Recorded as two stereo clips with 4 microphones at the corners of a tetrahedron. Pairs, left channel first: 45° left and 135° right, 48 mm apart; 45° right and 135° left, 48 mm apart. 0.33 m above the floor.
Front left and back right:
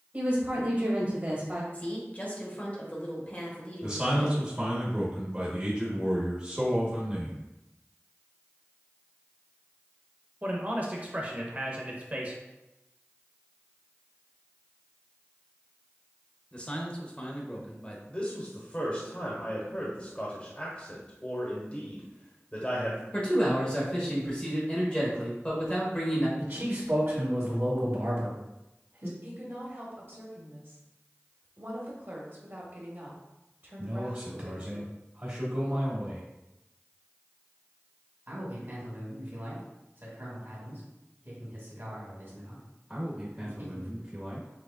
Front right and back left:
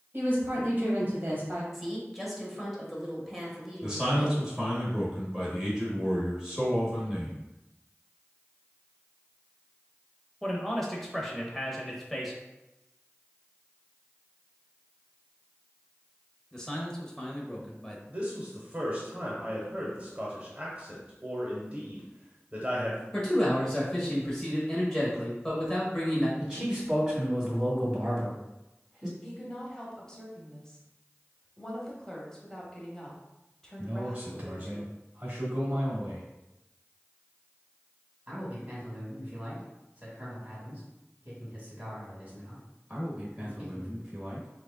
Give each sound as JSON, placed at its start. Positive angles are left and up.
{"t": 0.1, "sound": "a woman speaking", "azimuth_deg": 170, "distance_m": 1.6}
{"t": 1.7, "sound": "a woman speaking", "azimuth_deg": 45, "distance_m": 1.3}
{"t": 3.8, "sound": "a man speaking", "azimuth_deg": -170, "distance_m": 1.2}
{"t": 10.4, "sound": "a man speaking", "azimuth_deg": -125, "distance_m": 1.0}
{"t": 16.5, "sound": "a man speaking", "azimuth_deg": 10, "distance_m": 0.9}
{"t": 18.1, "sound": "a man speaking", "azimuth_deg": 90, "distance_m": 1.1}
{"t": 23.1, "sound": "a man speaking", "azimuth_deg": 15, "distance_m": 1.4}
{"t": 26.4, "sound": "a man speaking", "azimuth_deg": -150, "distance_m": 2.5}
{"t": 29.2, "sound": "a woman speaking", "azimuth_deg": -115, "distance_m": 1.4}
{"t": 33.8, "sound": "a man speaking", "azimuth_deg": -170, "distance_m": 1.5}
{"t": 38.3, "sound": "a man speaking", "azimuth_deg": -170, "distance_m": 2.0}
{"t": 42.9, "sound": "a man speaking", "azimuth_deg": -165, "distance_m": 1.0}